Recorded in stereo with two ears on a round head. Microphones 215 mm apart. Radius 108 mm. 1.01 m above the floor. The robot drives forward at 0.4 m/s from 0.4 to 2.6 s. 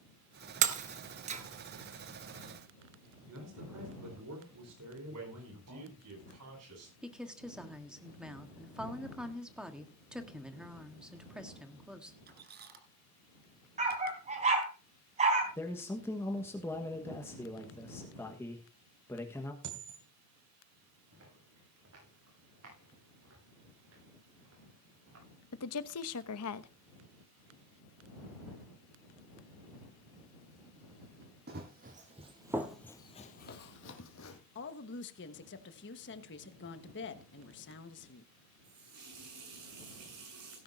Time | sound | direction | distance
0.6 | breaking glass | 35° right (ahead or behind) | 1.1 m
3.3 | a man speaking | 80° right | 4 m
5.0 | a man speaking | 75° right (ahead or behind) | 9.5 m
7.0 | a woman speaking | 5° right (ahead or behind) | 1.5 m
12.3 | a squeak | 45° right (ahead or behind) | 2.0 m
13.8 | a dog barking | 30° right (ahead or behind) | 3.5 m
15.6 | a man speaking | 10° left (ahead or behind) | 1.4 m
19.6 | a dropped coin | 75° right (ahead or behind) | 2 m
21.1 | footsteps | 65° right (ahead or behind) | 8 m
25.5 | a woman speaking | 75° left (ahead or behind) | 0.9 m
31.5 | running footsteps | 45° right (ahead or behind) | 2.5 m
34.5 | a woman speaking | 55° left (ahead or behind) | 1.4 m
38.6 | a running tap | 85° right | 7.5 m